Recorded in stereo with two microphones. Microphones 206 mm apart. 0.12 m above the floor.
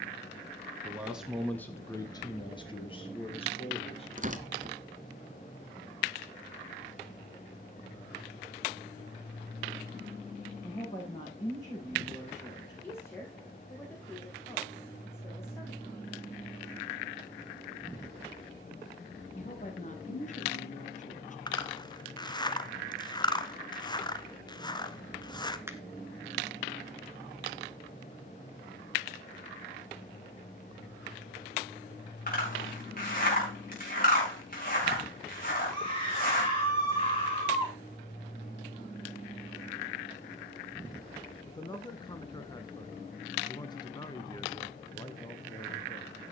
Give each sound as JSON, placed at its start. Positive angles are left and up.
{"t": 0.8, "sound": "a man speaking", "side_deg": -10, "distance_m": 1.6}
{"t": 4.2, "sound": "tearing paper", "side_deg": -40, "distance_m": 1.0}
{"t": 10.6, "sound": "a woman speaking", "side_deg": 20, "distance_m": 8.5}
{"t": 12.8, "sound": "a woman speaking", "side_deg": 10, "distance_m": 8.0}
{"t": 19.3, "sound": "a woman speaking", "side_deg": 40, "distance_m": 2.0}
{"t": 21.5, "sound": "a zipper", "side_deg": 20, "distance_m": 0.9}
{"t": 25.7, "sound": "a finger snap", "side_deg": -10, "distance_m": 1.4}
{"t": 32.3, "sound": "a zipper", "side_deg": 45, "distance_m": 4.5}
{"t": 35.7, "sound": "a scream", "side_deg": 25, "distance_m": 8.5}
{"t": 41.4, "sound": "a man speaking", "side_deg": 20, "distance_m": 1.1}